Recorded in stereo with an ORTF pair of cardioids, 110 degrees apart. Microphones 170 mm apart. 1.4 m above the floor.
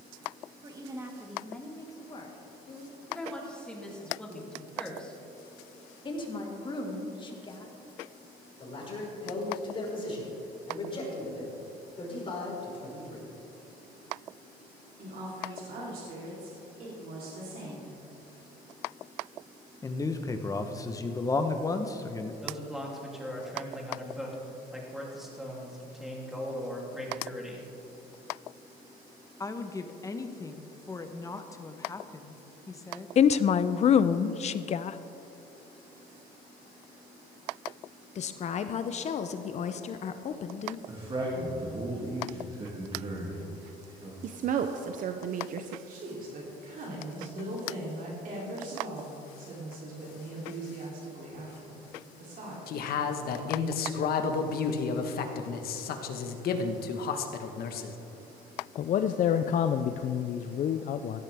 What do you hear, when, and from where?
0.6 s a woman speaking: 25° right, 2 m; by 3.0 s 55° left, 2.5 m
3.1 s a woman speaking: 5° left, 3 m
6.0 s a woman speaking: 30° left, 2 m
8.6 s a man speaking: 30° left, 5.5 m
15.0 s a woman speaking: 60° right, 3.5 m
19.8 s a man speaking: 20° left, 1.1 m
22.4 s a man speaking: straight ahead, 3 m
29.4 s a woman speaking: 20° left, 1.1 m
33.1 s a woman speaking: 40° left, 0.6 m
38.1 s a woman speaking: 45° left, 0.7 m
40.9 s a man speaking: 30° right, 2.5 m
44.2 s a woman speaking: 50° right, 0.7 m
45.9 s a woman speaking: 55° right, 3.5 m
52.7 s a man speaking: 65° left, 1.5 m
58.8 s a man speaking: 50° left, 0.5 m